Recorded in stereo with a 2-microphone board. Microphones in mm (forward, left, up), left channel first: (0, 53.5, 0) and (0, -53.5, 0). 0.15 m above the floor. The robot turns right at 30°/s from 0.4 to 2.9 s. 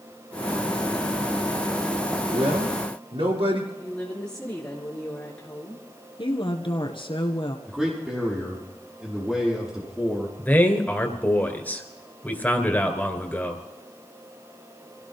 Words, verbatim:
Well, nobody... You live in the city then when you are at home? He loved art so well. A great barrier in the way of the poor. They are boys. We found it out long ago.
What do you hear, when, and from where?
2.3 s a man speaking: 80° right, 6 m; by 3.7 s 70° right (ahead or behind), 6 m
3.8 s a woman speaking: 10° left (ahead or behind), 6 m
6.2 s a woman speaking: 55° left (ahead or behind), 2.0 m
7.7 s a man speaking: 5° right (ahead or behind), 5 m
10.4 s a man speaking: 15° left (ahead or behind), 2 m